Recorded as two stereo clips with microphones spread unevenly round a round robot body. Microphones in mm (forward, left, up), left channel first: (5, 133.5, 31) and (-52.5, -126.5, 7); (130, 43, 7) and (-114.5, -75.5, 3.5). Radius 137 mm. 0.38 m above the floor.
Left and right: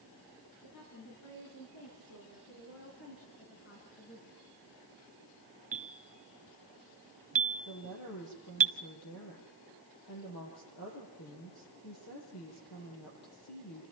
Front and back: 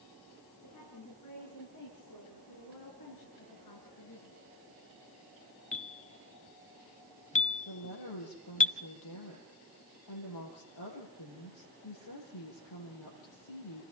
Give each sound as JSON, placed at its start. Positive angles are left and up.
{"t": 0.6, "sound": "a woman speaking", "azimuth_deg": 55, "distance_m": 6.5}
{"t": 5.7, "sound": "a bell", "azimuth_deg": -40, "distance_m": 0.7}
{"t": 7.7, "sound": "a woman speaking", "azimuth_deg": 40, "distance_m": 9.5}